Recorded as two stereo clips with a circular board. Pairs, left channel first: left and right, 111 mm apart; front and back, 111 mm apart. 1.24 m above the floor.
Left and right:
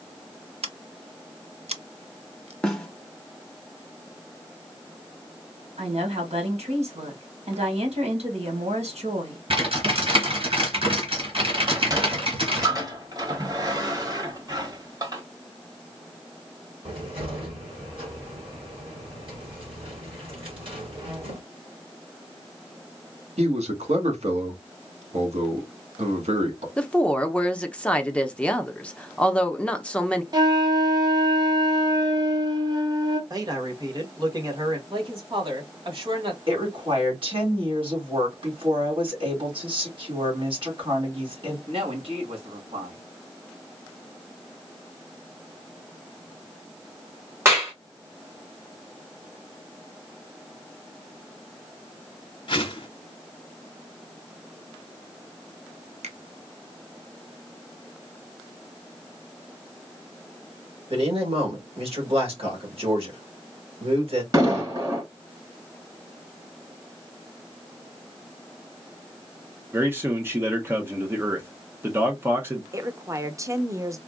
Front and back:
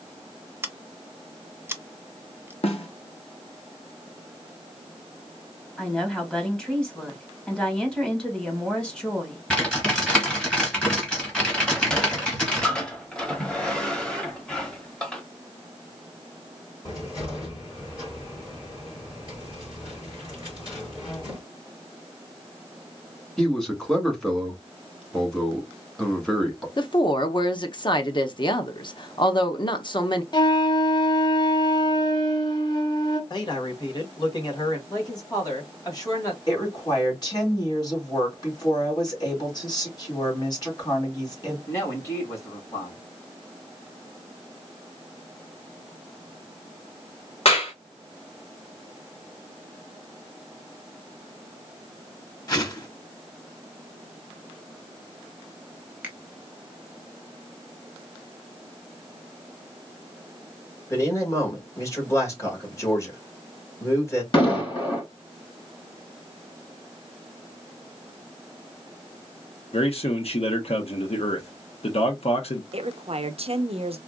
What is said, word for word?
I know how budding trees look, and I enter into the amorous joy. He was a clever fellow, although of a very... The four were as excited as the others, although not so many... Wait, I repeated, looking at her and... Like his father, I'm sure enough... It required ten years of work before I was able to secure Mister Carnegie's... In no, indeed, was the reply. But in a moment, Mister Glasscock of Georgia moved that... Very soon, she let her cubs into the earth. The dog fox had... It required ten years...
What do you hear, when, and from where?
0.6 s scissors: 110° right, 0.5 m
2.6 s a snare drum: 5° left, 1.0 m
5.8 s a woman speaking: 80° right, 1.6 m
9.5 s typing on a keyboard: 80° right, 2.0 m
11.7 s a sliding door: 75° right, 1.2 m
16.9 s a cupboard door: 50° right, 3 m
23.4 s a man speaking: 80° right, 1.8 m
26.8 s a woman speaking: 15° left, 0.7 m
30.3 s a flute: 40° right, 0.9 m
33.3 s a man speaking: 40° right, 1.3 m
34.9 s a woman speaking: 50° right, 1.9 m
36.5 s a woman speaking: 50° right, 3 m
41.7 s a woman speaking: 60° right, 3 m
47.5 s a clap: 25° right, 1.7 m
52.5 s a whoosh: 55° left, 1.1 m
56.0 s a finger snap: 105° right, 0.9 m
60.9 s a man speaking: 60° right, 2.0 m
64.3 s an explosion: 40° right, 3 m
69.7 s a man speaking: 20° right, 0.7 m
72.7 s a woman speaking: 150° right, 0.6 m